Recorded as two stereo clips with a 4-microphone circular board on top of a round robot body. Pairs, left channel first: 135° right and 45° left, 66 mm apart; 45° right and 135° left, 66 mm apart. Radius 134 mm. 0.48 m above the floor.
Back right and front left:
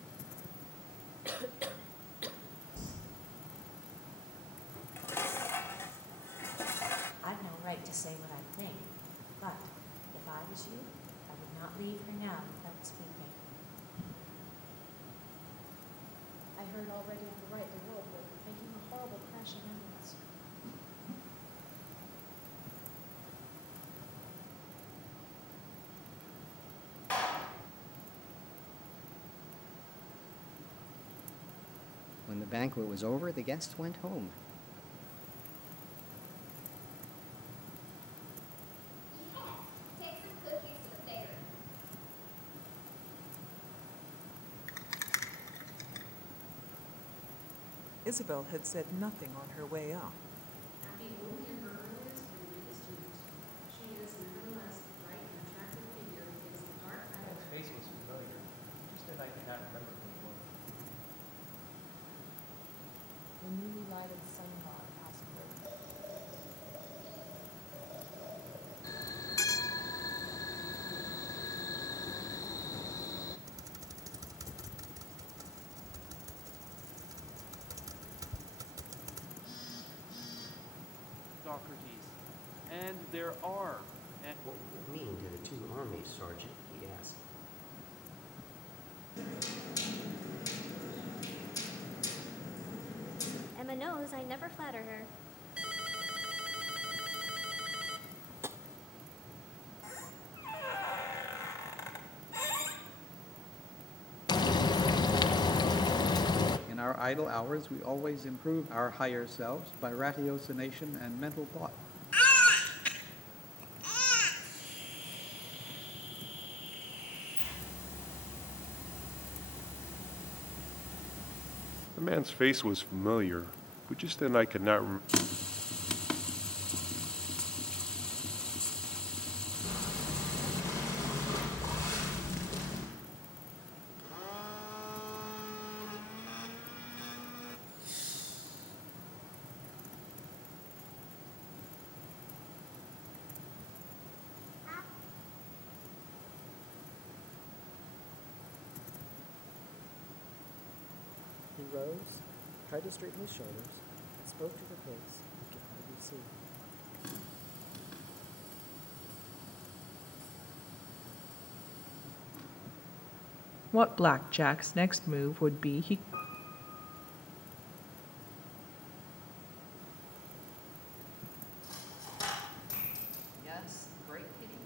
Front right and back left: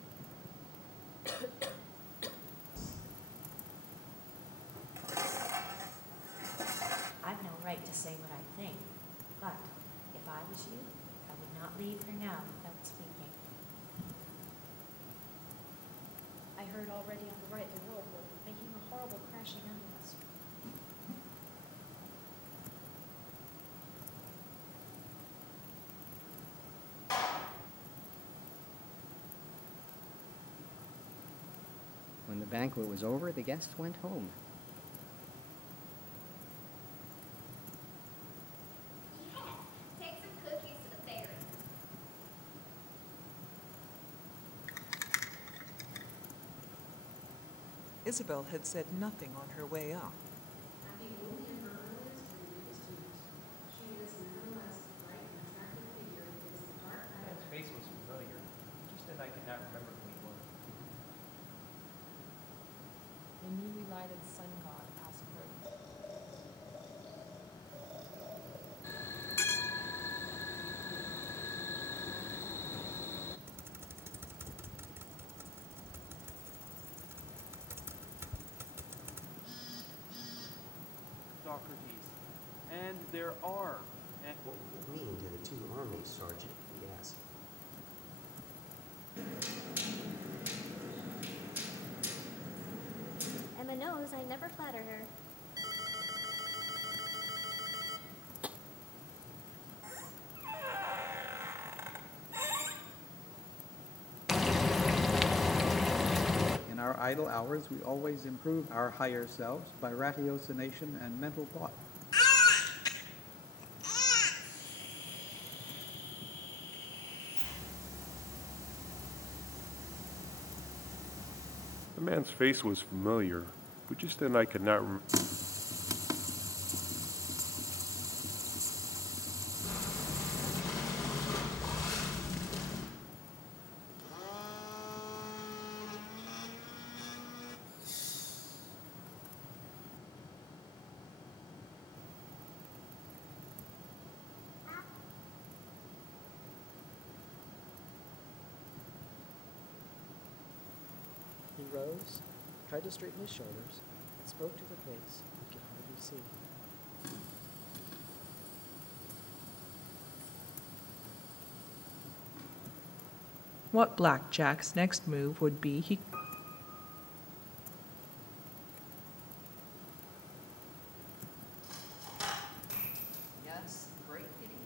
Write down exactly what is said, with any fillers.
I've no right to say what I think, but if I was you, I would not leave her now without speaking. I heard already on the right the road were making a horrible crashing under us. When the banquet was over, the guests went home. Isabel had said nothing on her way up. Happy only in her earliest reading to students. She is nevertheless a bright and attractive figure against the dark background. His face was familiar. She said I could not remember who he was. The newly lighted sun god passed through. Socrates. And there are. And what would it mean to the two armies, Sergeant? He asked. Emma knows I never flatter her. In our idle hours, we always improve our higher selves by ratiocination and mental thought. The man's face was familiar, but just then I could not remember. He rose, tried to straighten his shoulders, and spoke to the face he could hardly see. What Blackjack's next move would be, he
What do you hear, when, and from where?
1.2 s a cough: 15° right, 1.8 m
2.8 s crumpling: 75° right, 6.5 m
4.8 s dishes clattering: 175° left, 1.2 m
7.2 s a woman speaking: 160° right, 4 m
14.0 s a cough: 150° right, 4.5 m
16.6 s a woman speaking: 125° right, 4 m
20.6 s a whoosh: 95° right, 5 m
27.1 s a clap: 70° right, 4.5 m
32.3 s a man speaking: 140° left, 0.7 m
39.1 s a woman speaking: 110° right, 8.5 m
44.7 s a rattle: 90° right, 1.4 m
48.0 s a woman speaking: 40° left, 1.0 m
50.8 s a woman speaking: 45° right, 8 m
57.1 s a man speaking: 105° right, 4 m
63.4 s a woman speaking: 140° right, 3 m
65.6 s boiling: 100° right, 9.5 m
68.8 s a bell: 100° right, 0.6 m
73.5 s typing on a keyboard: 80° left, 0.6 m
79.4 s a phone buzzing: 135° right, 4.5 m
81.4 s a man speaking: 40° right, 1.6 m
84.4 s a man speaking: 170° left, 3.5 m
89.2 s knocking: 160° right, 5.5 m
93.5 s a woman speaking: 55° right, 1.7 m
95.6 s a ringtone: 125° left, 1.7 m
98.4 s tapping: 75° left, 0.8 m
99.8 s a squeak: 175° right, 3.5 m
104.3 s frying: 135° right, 1.0 m
106.7 s a man speaking: 55° right, 0.9 m
112.1 s a baby crying: 65° right, 2 m
114.4 s a hiss: 40° right, 9 m
117.4 s a hiss: 175° left, 5.5 m
122.0 s a man speaking: 115° left, 0.7 m
125.1 s a running tap: 150° left, 1.1 m
129.6 s breathing: 85° right, 6 m
134.0 s a blender: 70° right, 1.3 m
137.7 s laughter: 35° right, 9 m
144.7 s a child speaking: 45° right, 2 m
151.6 s a man speaking: 25° left, 1.0 m
157.0 s a running tap: 60° right, 5 m
163.7 s a woman speaking: 155° right, 0.8 m
166.1 s a piano: 130° right, 7.5 m
171.6 s a dropped coin: 145° right, 9.5 m
173.4 s a woman speaking: 70° right, 4.5 m